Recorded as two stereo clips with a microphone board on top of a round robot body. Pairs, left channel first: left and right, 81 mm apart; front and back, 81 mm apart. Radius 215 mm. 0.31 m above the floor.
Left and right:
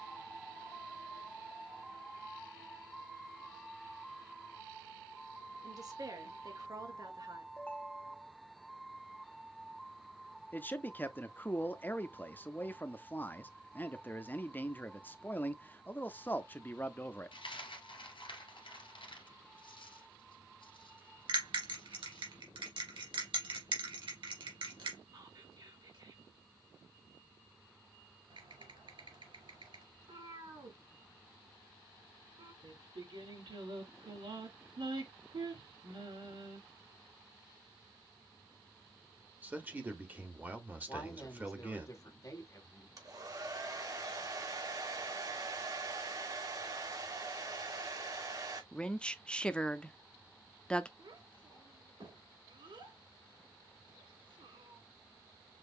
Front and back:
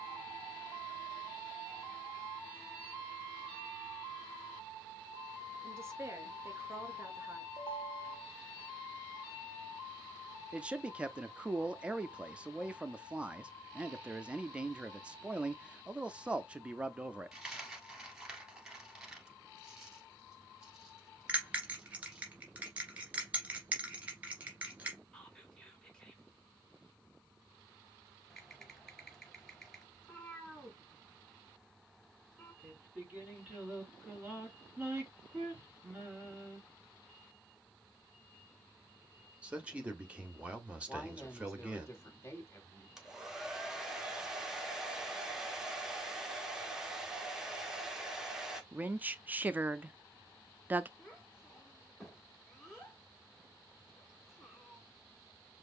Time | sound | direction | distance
5.6 | a woman speaking | 125° right | 2 m
7.6 | a ringtone | 20° left | 1.5 m
10.5 | a man speaking | 120° left | 0.9 m
17.3 | a dropped coin | 100° left | 1.6 m
21.3 | a bell | 105° right | 1.9 m
25.1 | whispering | 80° right | 2.5 m
28.3 | typing on a keyboard | 85° right | 4.5 m
29.9 | a cat meowing | 75° right | 3.5 m
32.6 | singing | 105° right | 4 m
39.4 | a man speaking | 125° right | 1.6 m
40.9 | a woman speaking | 55° left | 2.5 m
43.0 | a hair dryer | 95° right | 1.8 m
48.7 | a woman speaking | 150° left | 0.8 m
51.0 | a child speaking | 90° right | 4 m